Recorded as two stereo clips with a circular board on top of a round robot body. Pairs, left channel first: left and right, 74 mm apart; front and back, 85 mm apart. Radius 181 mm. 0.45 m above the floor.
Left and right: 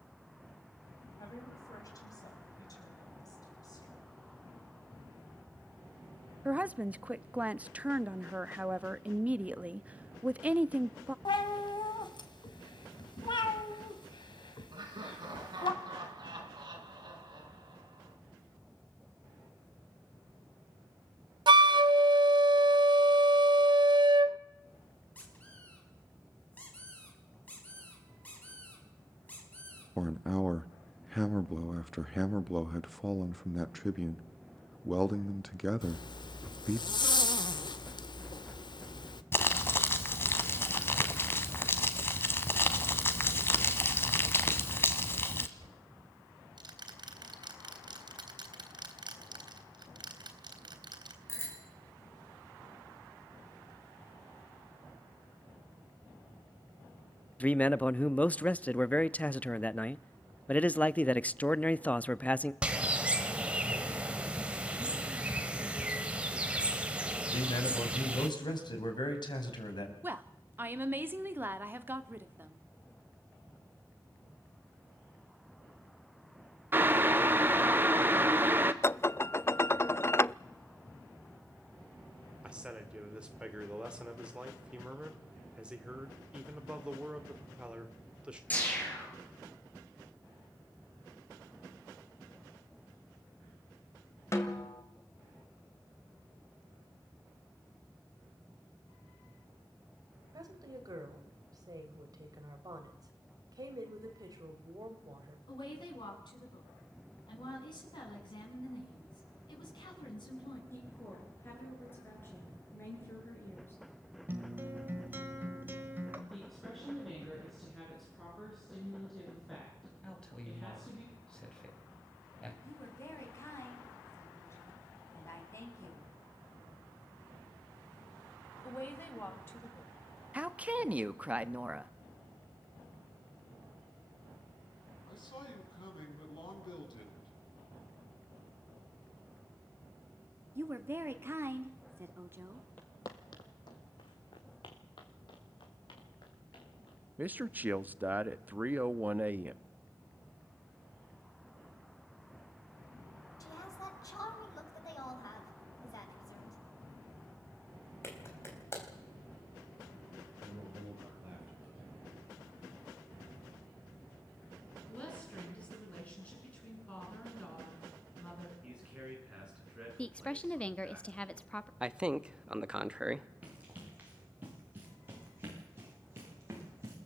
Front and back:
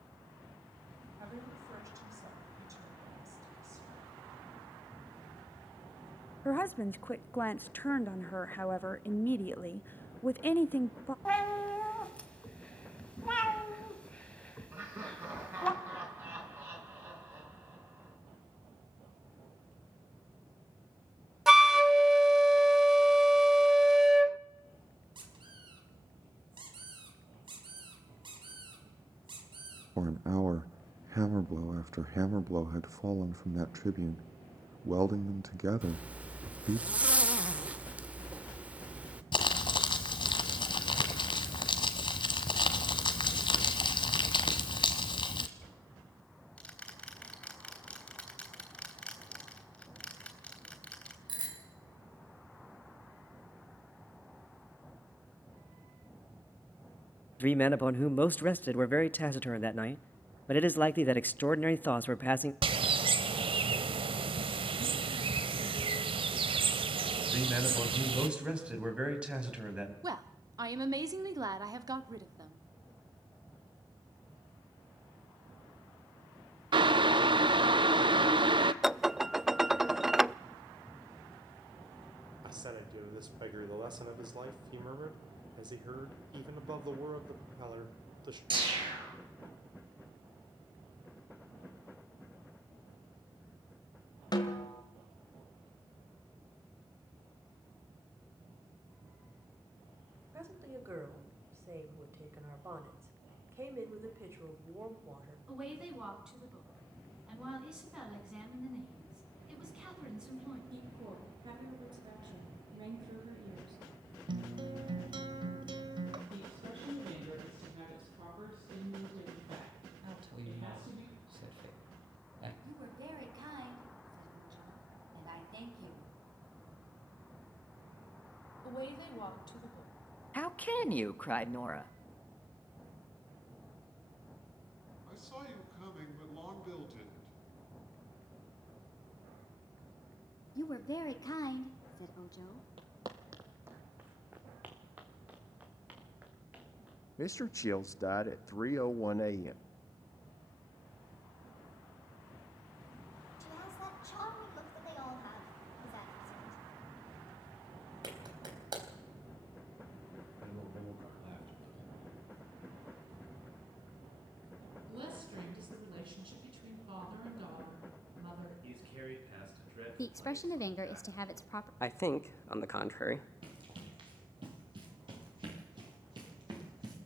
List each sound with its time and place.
1.2 s a woman speaking: 130° left, 4.5 m
6.5 s a woman speaking: 40° right, 0.8 m
11.2 s a cat meowing: 75° left, 1.5 m
14.7 s laughter: 115° right, 5.5 m
21.5 s a flute: 95° right, 0.5 m
25.1 s a squeak: 160° left, 4 m
30.0 s a man speaking: straight behind, 0.9 m
35.8 s a zipper: 105° left, 0.8 m
39.3 s crumpling: 30° left, 1.0 m
45.6 s ticking: 80° right, 3.5 m
51.3 s a bicycle bell: 150° left, 6.5 m
57.4 s a man speaking: 40° left, 0.7 m
62.6 s a bird: 165° right, 0.8 m
67.3 s a man speaking: 100° left, 4 m
70.0 s a woman speaking: 145° right, 1.4 m
76.7 s boiling: 155° right, 0.6 m
78.8 s dishes clattering: 100° left, 0.5 m
82.4 s a man speaking: 165° right, 2.5 m
88.5 s a whoosh: 160° left, 6.5 m
94.3 s a snare drum: 40° left, 2 m
100.3 s a woman speaking: 120° right, 4 m
105.5 s a woman speaking: 100° left, 7.5 m
110.7 s a woman speaking: 150° left, 8.5 m
114.3 s a guitar: 155° right, 1.6 m
116.3 s a woman speaking: straight behind, 7.5 m
120.0 s a man speaking: 170° left, 4.5 m
122.6 s a woman speaking: 145° left, 4.5 m
128.6 s a woman speaking: 30° left, 4.5 m
130.3 s a woman speaking: 45° right, 1.1 m
135.1 s a man speaking: 95° left, 7 m
140.6 s a woman speaking: 35° right, 1.3 m
142.8 s footsteps: 165° left, 0.5 m; by 147.0 s 105° left, 5 m
147.2 s a man speaking: 30° right, 0.9 m
153.4 s a woman speaking: 55° left, 4.5 m
158.0 s a clap: 145° left, 4 m
160.4 s a man speaking: 160° right, 10 m
164.9 s a woman speaking: 165° left, 6.5 m
168.6 s a man speaking: 165° right, 8 m
170.0 s a woman speaking: 25° left, 0.9 m
171.8 s a man speaking: 25° right, 1.1 m
173.4 s running footsteps: 160° right, 7.5 m; by 176.9 s 145° right, 8.5 m